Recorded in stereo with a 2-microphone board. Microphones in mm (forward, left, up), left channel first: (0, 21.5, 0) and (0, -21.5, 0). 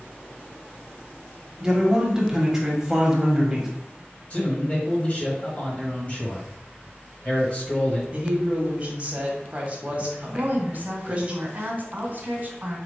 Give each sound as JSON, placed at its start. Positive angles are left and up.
{"t": 1.6, "sound": "a man speaking", "side_deg": -10, "distance_m": 1.1}
{"t": 4.3, "sound": "a man speaking", "side_deg": 30, "distance_m": 1.4}
{"t": 8.1, "sound": "a woman speaking", "side_deg": -30, "distance_m": 1.1}
{"t": 10.3, "sound": "a woman speaking", "side_deg": -45, "distance_m": 1.9}